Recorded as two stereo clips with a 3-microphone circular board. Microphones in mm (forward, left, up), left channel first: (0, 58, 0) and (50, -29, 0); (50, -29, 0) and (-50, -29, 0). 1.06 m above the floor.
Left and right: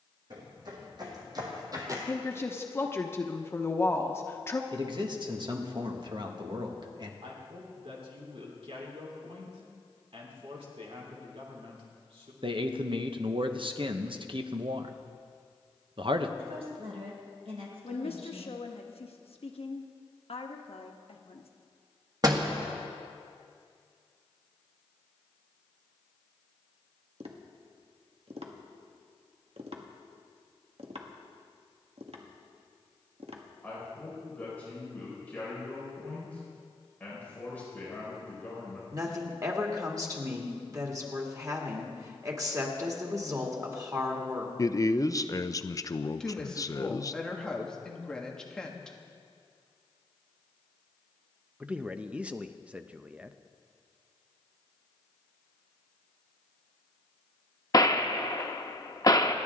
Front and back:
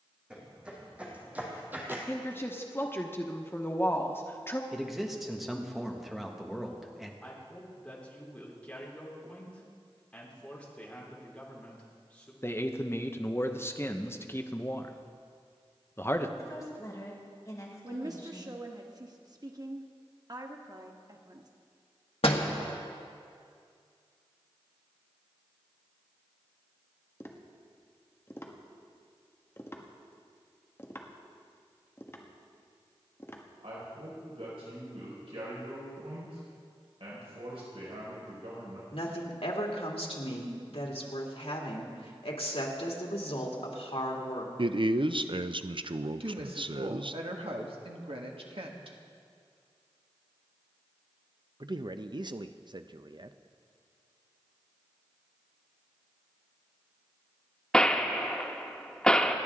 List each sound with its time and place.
0.3 s footsteps: 100° right, 4.5 m; by 2.0 s 115° right, 2.5 m
2.1 s a woman speaking: 60° left, 1.0 m
4.7 s a man speaking: 90° right, 1.7 m
7.2 s a woman speaking: 75° right, 3.5 m
12.4 s a man speaking: 60° right, 1.0 m
16.4 s a woman speaking: 55° right, 4.5 m
17.8 s a woman speaking: 130° left, 1.4 m
22.2 s a door slam: 10° right, 1.6 m
27.2 s tapping: 65° right, 1.5 m
33.6 s a woman speaking: 165° right, 4.5 m
38.9 s a woman speaking: 5° right, 2.5 m
44.6 s a man speaking: 165° left, 0.5 m
46.2 s a woman speaking: 160° right, 1.6 m
51.6 s a man speaking: 135° right, 0.6 m
57.7 s a gunshot: 80° left, 0.8 m